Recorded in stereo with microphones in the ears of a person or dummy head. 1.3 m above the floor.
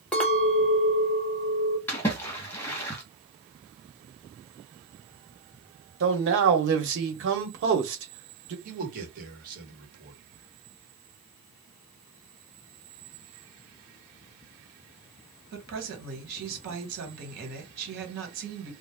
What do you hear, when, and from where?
0.1 s a clink: 5° left (ahead or behind), 0.8 m
1.9 s a splash: 15° left (ahead or behind), 1.1 m
6.0 s a man speaking: 60° right (ahead or behind), 1.0 m
8.7 s a man speaking: 50° right (ahead or behind), 1.4 m
15.5 s a woman speaking: 55° right (ahead or behind), 1.5 m